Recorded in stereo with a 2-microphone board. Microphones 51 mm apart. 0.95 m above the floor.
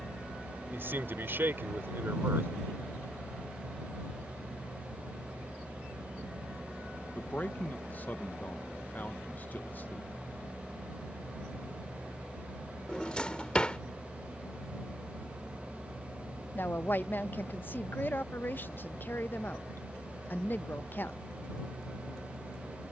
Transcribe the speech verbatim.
He seemed to be shaken with inner mirth. The breaking of the southern dawn found him still asleep. Now a white man can conceive great operations and carry them out. A Negro can't.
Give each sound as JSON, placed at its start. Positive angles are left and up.
{"t": 0.7, "sound": "a man speaking", "side_deg": -45}
{"t": 7.2, "sound": "a man speaking", "side_deg": 35}
{"t": 12.9, "sound": "a drawer", "side_deg": 20}
{"t": 16.6, "sound": "a woman speaking", "side_deg": 40}